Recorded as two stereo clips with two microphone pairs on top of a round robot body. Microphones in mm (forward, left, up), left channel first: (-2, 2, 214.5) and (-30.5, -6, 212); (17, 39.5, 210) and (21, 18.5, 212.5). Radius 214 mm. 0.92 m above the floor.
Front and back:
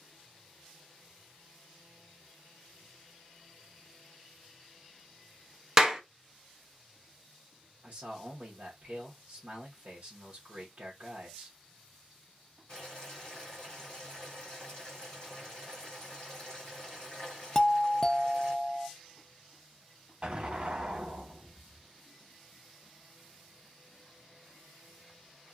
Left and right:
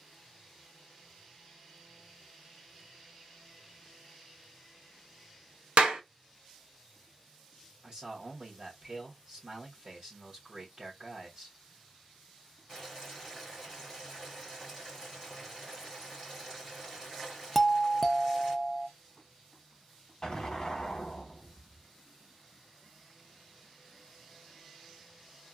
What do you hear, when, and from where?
5.8 s a clap: 100° right, 0.8 m
7.8 s a man speaking: 115° right, 1.0 m
12.7 s boiling: 10° right, 1.1 m
17.6 s a doorbell: 55° left, 0.6 m
20.2 s an explosion: 150° left, 1.0 m